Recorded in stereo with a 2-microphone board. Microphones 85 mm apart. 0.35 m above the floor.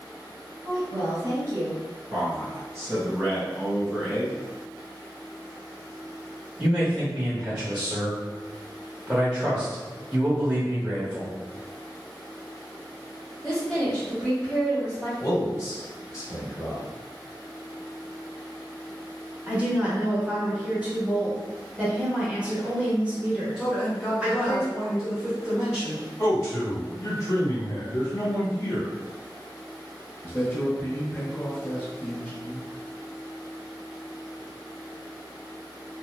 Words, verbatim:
Well, thank you. Fine, said the rat overhead. You may think me impetuous, sir, but I trust you will believe me grateful. This finished, the brief period was like wolves, exclaimed Rob. I do not know if I were here too bold. That hymn I answered only in this meter. Toda and God is pointing to the fifth dimension. Oh, too. You're dreaming there. There's no one here. Is that your opinion, Pencroft? Asked the engineer.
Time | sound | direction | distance
0.6 | a woman speaking | 30° right (ahead or behind) | 1.3 m
2.1 | a man speaking | 30° right (ahead or behind) | 1.8 m
6.6 | a man speaking | 20° right (ahead or behind) | 0.8 m
13.4 | a woman speaking | 10° left (ahead or behind) | 1.7 m
15.2 | a man speaking | 40° left (ahead or behind) | 1.2 m
19.5 | a woman speaking | 15° right (ahead or behind) | 0.8 m
23.6 | a woman speaking | 10° right (ahead or behind) | 1.7 m
26.2 | a man speaking | 40° left (ahead or behind) | 1.6 m
30.2 | a man speaking | 20° left (ahead or behind) | 0.9 m